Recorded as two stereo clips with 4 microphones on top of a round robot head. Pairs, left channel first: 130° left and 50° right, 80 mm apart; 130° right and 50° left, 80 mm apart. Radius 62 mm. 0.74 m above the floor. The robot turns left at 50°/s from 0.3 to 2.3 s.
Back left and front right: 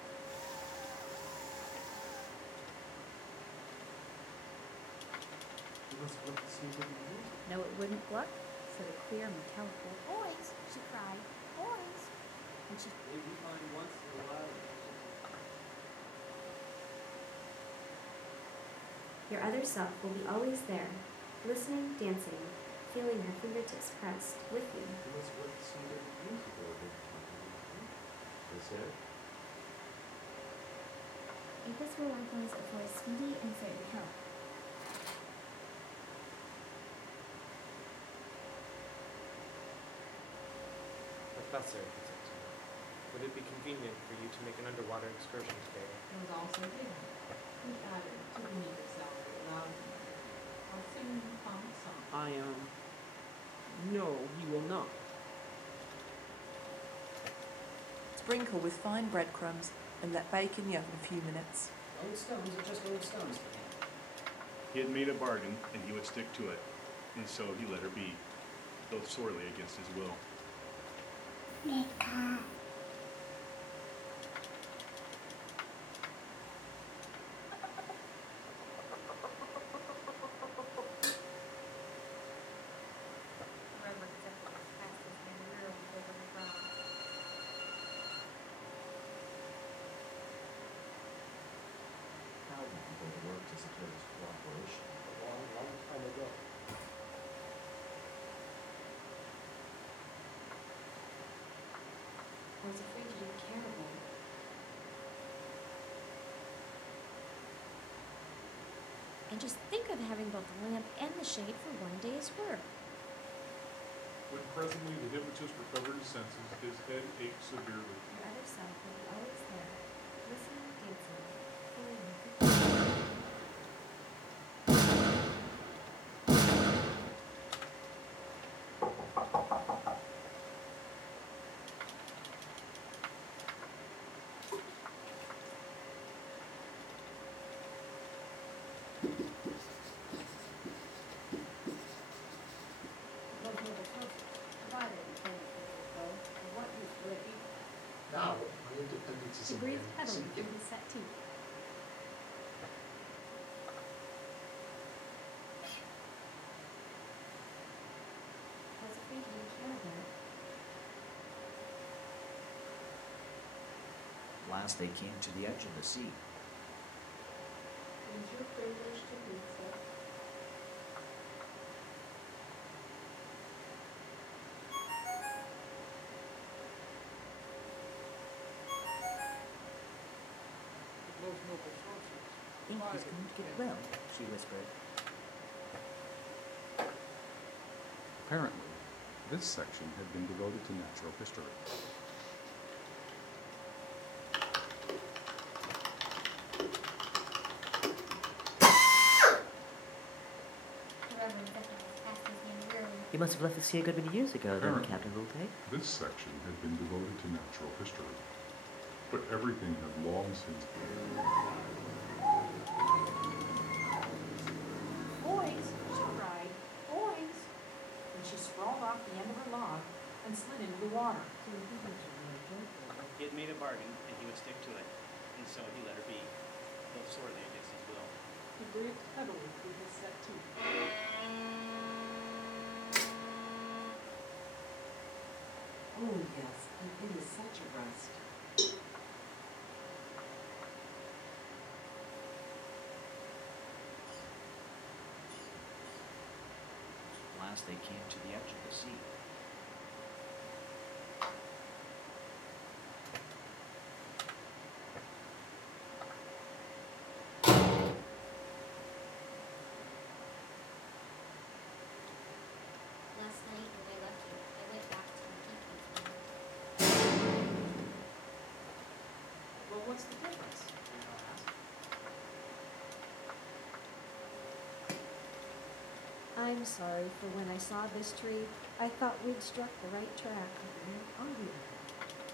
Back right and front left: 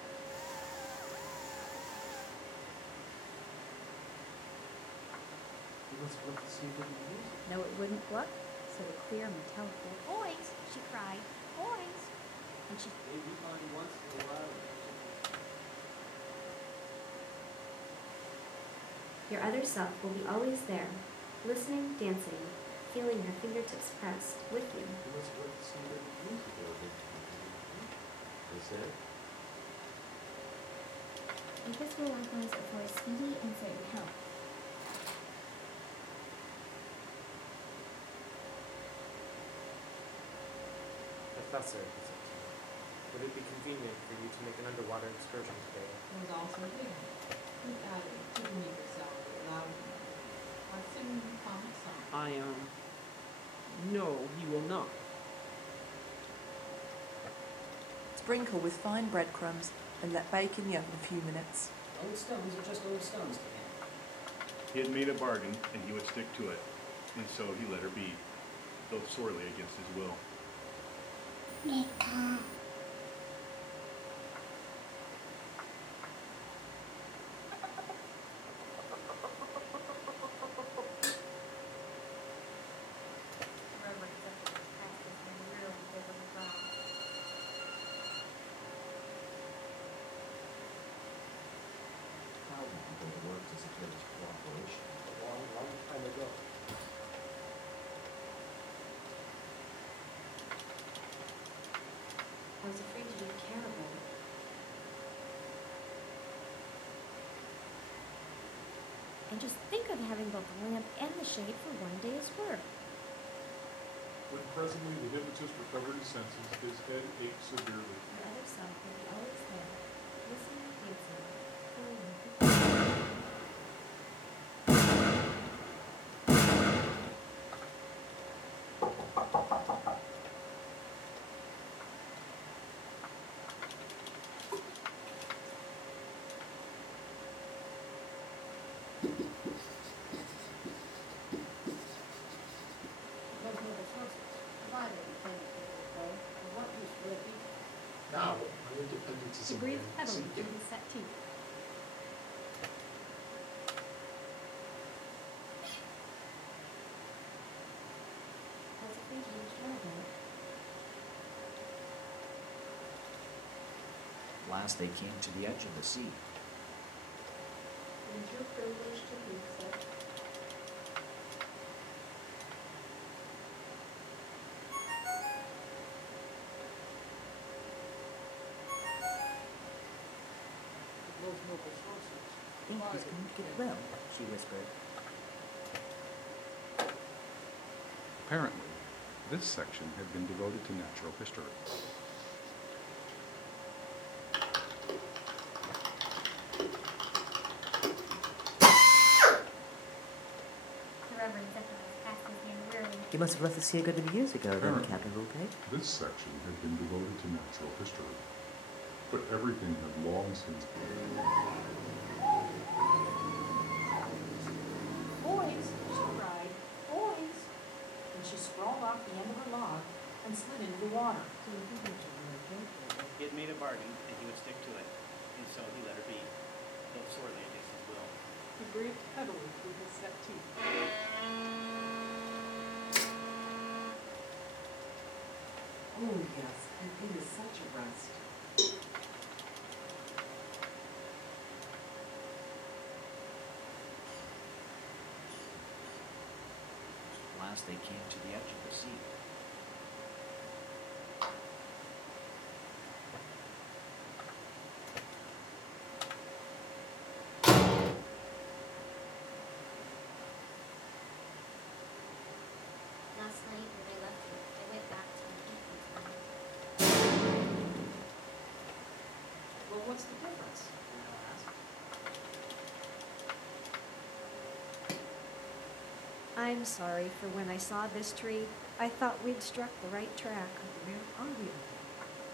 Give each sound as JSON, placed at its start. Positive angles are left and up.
{"t": 5.9, "sound": "a man speaking", "azimuth_deg": -175, "distance_m": 1.6}
{"t": 7.5, "sound": "a woman speaking", "azimuth_deg": -100, "distance_m": 0.5}
{"t": 10.1, "sound": "a woman speaking", "azimuth_deg": 155, "distance_m": 0.7}
{"t": 13.0, "sound": "a man speaking", "azimuth_deg": 80, "distance_m": 1.9}
{"t": 19.3, "sound": "a woman speaking", "azimuth_deg": -10, "distance_m": 1.1}
{"t": 25.0, "sound": "a man speaking", "azimuth_deg": 80, "distance_m": 2.0}
{"t": 31.6, "sound": "a woman speaking", "azimuth_deg": -100, "distance_m": 1.2}
{"t": 34.8, "sound": "a pop", "azimuth_deg": 90, "distance_m": 4.5}
{"t": 41.4, "sound": "a man speaking", "azimuth_deg": 20, "distance_m": 0.9}
{"t": 46.1, "sound": "a woman speaking", "azimuth_deg": 90, "distance_m": 5.0}
{"t": 52.1, "sound": "a man speaking", "azimuth_deg": -65, "distance_m": 0.5}
{"t": 58.2, "sound": "a woman speaking", "azimuth_deg": 0, "distance_m": 0.6}
{"t": 62.0, "sound": "a man speaking", "azimuth_deg": 95, "distance_m": 3.0}
{"t": 64.7, "sound": "a man speaking", "azimuth_deg": -135, "distance_m": 0.7}
{"t": 71.5, "sound": "a child speaking", "azimuth_deg": 60, "distance_m": 0.5}
{"t": 77.5, "sound": "laughter", "azimuth_deg": 85, "distance_m": 0.7}
{"t": 81.0, "sound": "dishes clattering", "azimuth_deg": 175, "distance_m": 1.4}
{"t": 83.7, "sound": "a woman speaking", "azimuth_deg": -170, "distance_m": 1.5}
{"t": 86.4, "sound": "a violin", "azimuth_deg": 95, "distance_m": 4.0}
{"t": 92.5, "sound": "a man speaking", "azimuth_deg": -145, "distance_m": 2.0}
{"t": 95.0, "sound": "a man speaking", "azimuth_deg": 170, "distance_m": 2.0}
{"t": 96.7, "sound": "a gunshot", "azimuth_deg": 70, "distance_m": 1.2}
{"t": 102.6, "sound": "a woman speaking", "azimuth_deg": 125, "distance_m": 2.5}
{"t": 109.3, "sound": "a woman speaking", "azimuth_deg": -115, "distance_m": 0.6}
{"t": 114.3, "sound": "a man speaking", "azimuth_deg": 35, "distance_m": 0.9}
{"t": 118.1, "sound": "a woman speaking", "azimuth_deg": -140, "distance_m": 2.0}
{"t": 122.4, "sound": "an explosion", "azimuth_deg": -75, "distance_m": 1.4}
{"t": 128.8, "sound": "knocking", "azimuth_deg": -160, "distance_m": 1.6}
{"t": 134.4, "sound": "a splash", "azimuth_deg": 115, "distance_m": 3.0}
{"t": 139.0, "sound": "writing", "azimuth_deg": 75, "distance_m": 5.0}
{"t": 143.3, "sound": "a woman speaking", "azimuth_deg": 75, "distance_m": 1.6}
{"t": 148.1, "sound": "a man speaking", "azimuth_deg": 95, "distance_m": 3.0}
{"t": 149.5, "sound": "a woman speaking", "azimuth_deg": 170, "distance_m": 1.1}
{"t": 155.6, "sound": "a guitar", "azimuth_deg": 85, "distance_m": 1.8}
{"t": 158.8, "sound": "a woman speaking", "azimuth_deg": 70, "distance_m": 5.0}
{"t": 164.4, "sound": "a man speaking", "azimuth_deg": 90, "distance_m": 0.7}
{"t": 168.1, "sound": "a woman speaking", "azimuth_deg": 120, "distance_m": 3.0}
{"t": 174.7, "sound": "a ringtone", "azimuth_deg": 90, "distance_m": 5.0}
{"t": 181.1, "sound": "a woman speaking", "azimuth_deg": -115, "distance_m": 1.4}
{"t": 182.7, "sound": "a man speaking", "azimuth_deg": 180, "distance_m": 0.7}
{"t": 186.8, "sound": "chopping", "azimuth_deg": 115, "distance_m": 2.5}
{"t": 188.2, "sound": "a man speaking", "azimuth_deg": 155, "distance_m": 0.6}
{"t": 191.7, "sound": "typing on a keyboard", "azimuth_deg": 50, "distance_m": 1.3}
{"t": 198.6, "sound": "a drill", "azimuth_deg": 80, "distance_m": 3.0}
{"t": 201.1, "sound": "a woman speaking", "azimuth_deg": -70, "distance_m": 1.4}
{"t": 203.1, "sound": "a man speaking", "azimuth_deg": -165, "distance_m": 0.6}
{"t": 204.5, "sound": "a man speaking", "azimuth_deg": 55, "distance_m": 1.3}
{"t": 210.7, "sound": "a scream", "azimuth_deg": 85, "distance_m": 3.5}
{"t": 215.2, "sound": "a woman speaking", "azimuth_deg": -155, "distance_m": 2.0}
{"t": 221.4, "sound": "a woman speaking", "azimuth_deg": 175, "distance_m": 0.9}
{"t": 223.2, "sound": "a man speaking", "azimuth_deg": 15, "distance_m": 0.9}
{"t": 228.6, "sound": "a woman speaking", "azimuth_deg": -60, "distance_m": 1.0}
{"t": 230.6, "sound": "a violin", "azimuth_deg": 100, "distance_m": 3.0}
{"t": 232.9, "sound": "crushing", "azimuth_deg": -145, "distance_m": 1.7}
{"t": 235.9, "sound": "a woman speaking", "azimuth_deg": 90, "distance_m": 5.0}
{"t": 238.6, "sound": "a cowbell", "azimuth_deg": 170, "distance_m": 1.2}
{"t": 244.1, "sound": "a cough", "azimuth_deg": 145, "distance_m": 1.3}
{"t": 247.3, "sound": "a man speaking", "azimuth_deg": 5, "distance_m": 0.7}
{"t": 251.2, "sound": "a clap", "azimuth_deg": 60, "distance_m": 2.0}
{"t": 257.4, "sound": "a door slam", "azimuth_deg": 140, "distance_m": 2.0}
{"t": 263.1, "sound": "a woman speaking", "azimuth_deg": 115, "distance_m": 3.0}
{"t": 266.8, "sound": "a door slam", "azimuth_deg": 80, "distance_m": 4.0}
{"t": 269.7, "sound": "a man speaking", "azimuth_deg": 85, "distance_m": 2.0}
{"t": 274.9, "sound": "chopping", "azimuth_deg": -170, "distance_m": 1.2}
{"t": 276.4, "sound": "a woman speaking", "azimuth_deg": 140, "distance_m": 0.7}
{"t": 280.6, "sound": "a man speaking", "azimuth_deg": 145, "distance_m": 0.8}